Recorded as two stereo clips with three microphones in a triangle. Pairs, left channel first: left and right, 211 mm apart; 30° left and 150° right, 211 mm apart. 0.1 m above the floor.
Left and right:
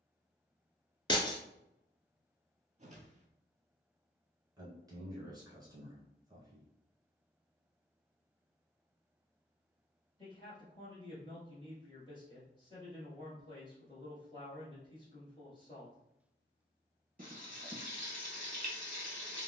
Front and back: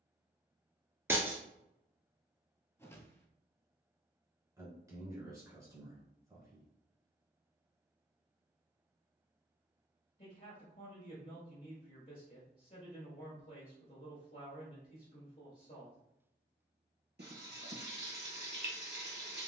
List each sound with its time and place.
1.1 s breaking glass: 140° left, 0.6 m
2.8 s a whoosh: 45° right, 0.7 m
4.6 s a man speaking: 115° right, 1.2 m
10.2 s a man speaking: 35° left, 1.6 m
17.2 s frying: 130° right, 2.0 m